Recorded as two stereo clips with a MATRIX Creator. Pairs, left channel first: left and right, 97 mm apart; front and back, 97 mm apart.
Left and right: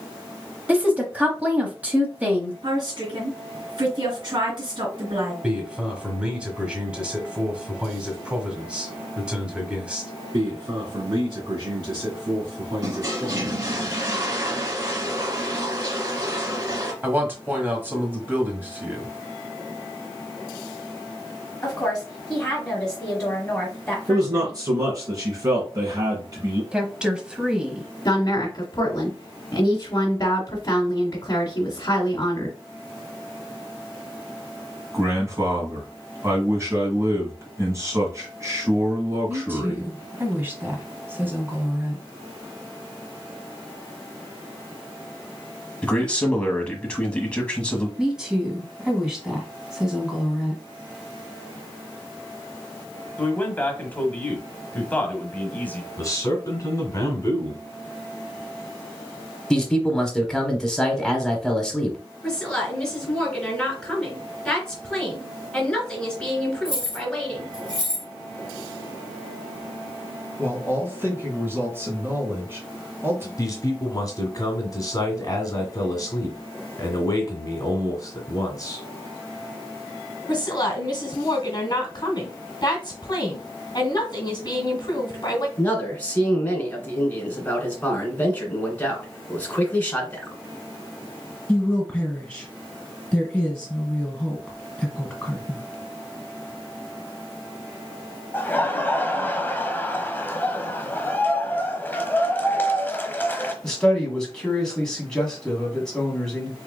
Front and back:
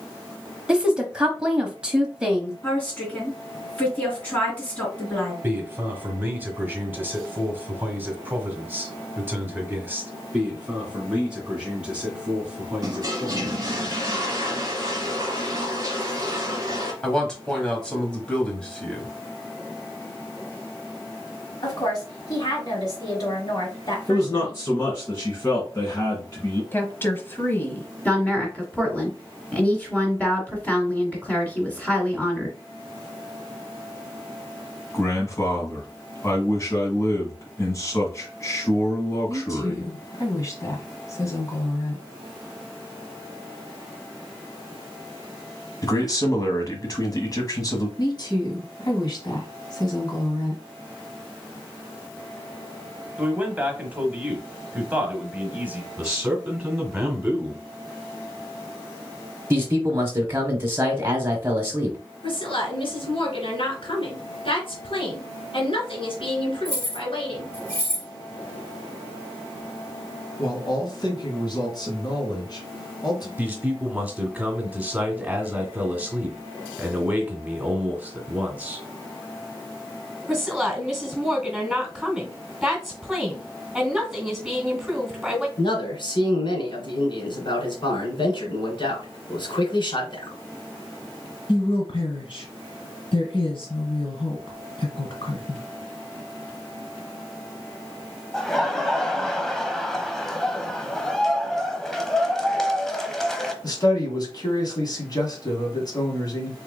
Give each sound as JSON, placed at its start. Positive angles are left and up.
{"t": 0.7, "sound": "a woman speaking", "azimuth_deg": -120, "distance_m": 0.9}
{"t": 2.6, "sound": "a woman speaking", "azimuth_deg": -70, "distance_m": 2.5}
{"t": 5.4, "sound": "a man speaking", "azimuth_deg": -150, "distance_m": 1.3}
{"t": 10.3, "sound": "a man speaking", "azimuth_deg": -105, "distance_m": 2.0}
{"t": 12.8, "sound": "a toilet flushing", "azimuth_deg": -135, "distance_m": 1.6}
{"t": 17.0, "sound": "a man speaking", "azimuth_deg": -70, "distance_m": 1.5}
{"t": 21.6, "sound": "a woman speaking", "azimuth_deg": 15, "distance_m": 2.0}
{"t": 24.1, "sound": "a man speaking", "azimuth_deg": -55, "distance_m": 2.0}
{"t": 26.7, "sound": "a woman speaking", "azimuth_deg": -20, "distance_m": 1.0}
{"t": 28.1, "sound": "a woman speaking", "azimuth_deg": 70, "distance_m": 1.5}
{"t": 34.9, "sound": "a man speaking", "azimuth_deg": -45, "distance_m": 2.0}
{"t": 39.3, "sound": "a woman speaking", "azimuth_deg": -30, "distance_m": 1.7}
{"t": 45.8, "sound": "a man speaking", "azimuth_deg": 20, "distance_m": 1.3}
{"t": 48.0, "sound": "a woman speaking", "azimuth_deg": -10, "distance_m": 2.0}
{"t": 53.2, "sound": "a man speaking", "azimuth_deg": 135, "distance_m": 1.2}
{"t": 56.0, "sound": "a man speaking", "azimuth_deg": 110, "distance_m": 1.8}
{"t": 59.5, "sound": "a man speaking", "azimuth_deg": 170, "distance_m": 1.0}
{"t": 62.2, "sound": "a woman speaking", "azimuth_deg": 10, "distance_m": 2.5}
{"t": 66.7, "sound": "keys jangling", "azimuth_deg": -65, "distance_m": 2.5}
{"t": 70.4, "sound": "a man speaking", "azimuth_deg": -30, "distance_m": 2.0}
{"t": 73.4, "sound": "a man speaking", "azimuth_deg": 115, "distance_m": 1.6}
{"t": 80.3, "sound": "a woman speaking", "azimuth_deg": 100, "distance_m": 2.0}
{"t": 85.6, "sound": "a man speaking", "azimuth_deg": 20, "distance_m": 1.9}
{"t": 91.5, "sound": "a woman speaking", "azimuth_deg": 10, "distance_m": 3.0}
{"t": 98.3, "sound": "laughter", "azimuth_deg": 80, "distance_m": 0.9}
{"t": 103.6, "sound": "a man speaking", "azimuth_deg": 10, "distance_m": 1.9}